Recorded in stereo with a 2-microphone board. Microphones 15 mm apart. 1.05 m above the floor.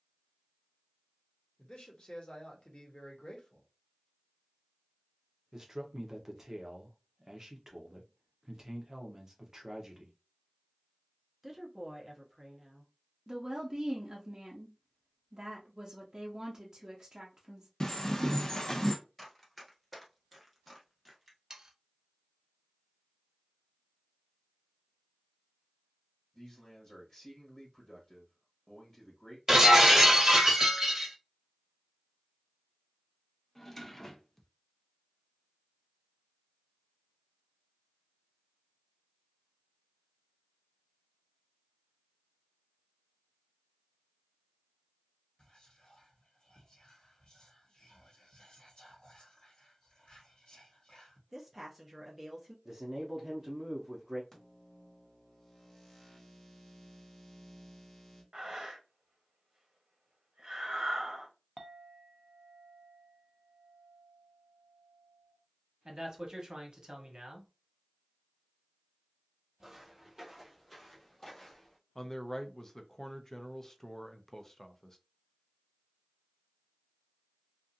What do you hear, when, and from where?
1.6 s a man speaking: 75° left (ahead or behind), 1.0 m
5.5 s a man speaking: 25° right (ahead or behind), 0.8 m
11.4 s a woman speaking: 5° right (ahead or behind), 0.8 m
13.3 s a woman speaking: 35° right (ahead or behind), 0.6 m
17.8 s a bird: 40° left (ahead or behind), 0.7 m
19.2 s running footsteps: 5° left (ahead or behind), 1.4 m; by 21.4 s 10° right (ahead or behind), 1.0 m
21.5 s sawing: 40° right (ahead or behind), 0.6 m
26.3 s a man speaking: 30° left (ahead or behind), 1.1 m
29.5 s breaking glass: 30° right (ahead or behind), 1.1 m
33.5 s a drawer: 20° left (ahead or behind), 0.5 m
45.4 s whispering: 55° left (ahead or behind), 1.3 m
51.3 s a woman speaking: centre (ahead or behind), 0.6 m
52.6 s a man speaking: 25° right (ahead or behind), 0.7 m
54.3 s a microwave: 35° left (ahead or behind), 1.3 m
58.3 s breathing: 50° right (ahead or behind), 0.9 m
61.6 s a clink: 10° left (ahead or behind), 0.5 m
65.8 s a man speaking: 45° right (ahead or behind), 1.0 m
69.6 s footsteps: 30° right (ahead or behind), 1.3 m; by 71.8 s 25° left (ahead or behind), 1.5 m
72.0 s a man speaking: 30° left (ahead or behind), 0.5 m